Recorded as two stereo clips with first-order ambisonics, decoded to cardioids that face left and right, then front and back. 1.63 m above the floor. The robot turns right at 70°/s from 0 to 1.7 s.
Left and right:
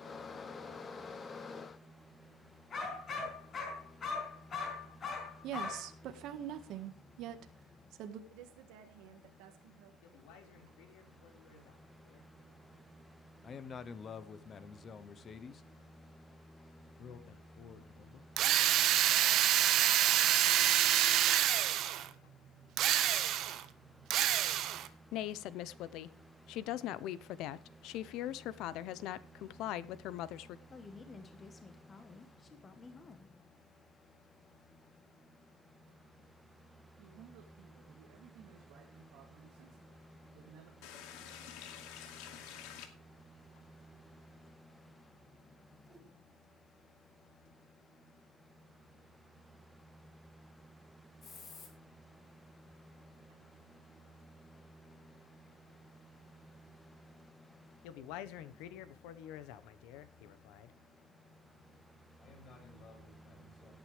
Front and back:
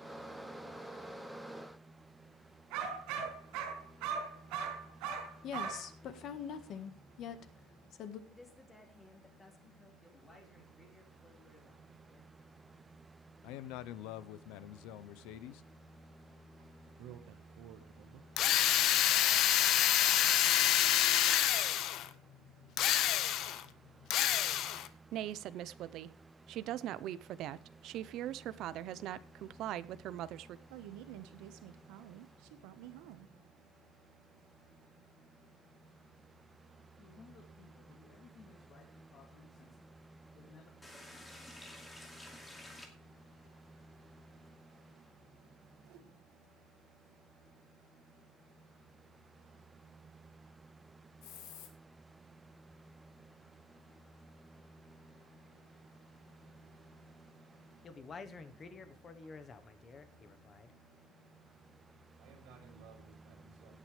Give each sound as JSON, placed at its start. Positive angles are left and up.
{"t": 2.7, "sound": "a dog barking", "azimuth_deg": 155, "distance_m": 4.5}
{"t": 5.4, "sound": "a woman speaking", "azimuth_deg": -50, "distance_m": 1.6}
{"t": 8.3, "sound": "a woman speaking", "azimuth_deg": -75, "distance_m": 2.0}
{"t": 10.0, "sound": "a man speaking", "azimuth_deg": 80, "distance_m": 5.0}
{"t": 13.4, "sound": "a man speaking", "azimuth_deg": 20, "distance_m": 0.8}
{"t": 16.9, "sound": "a man speaking", "azimuth_deg": 145, "distance_m": 1.4}
{"t": 18.4, "sound": "a drill", "azimuth_deg": -45, "distance_m": 0.9}
{"t": 25.1, "sound": "a woman speaking", "azimuth_deg": 130, "distance_m": 0.7}
{"t": 30.7, "sound": "a woman speaking", "azimuth_deg": 165, "distance_m": 1.2}
{"t": 37.0, "sound": "a man speaking", "azimuth_deg": -55, "distance_m": 2.5}
{"t": 40.8, "sound": "a running tap", "azimuth_deg": 80, "distance_m": 2.5}
{"t": 45.8, "sound": "a whoosh", "azimuth_deg": -175, "distance_m": 2.0}
{"t": 51.2, "sound": "a hiss", "azimuth_deg": 25, "distance_m": 3.0}
{"t": 57.8, "sound": "a man speaking", "azimuth_deg": 65, "distance_m": 1.1}
{"t": 62.2, "sound": "a man speaking", "azimuth_deg": 150, "distance_m": 6.5}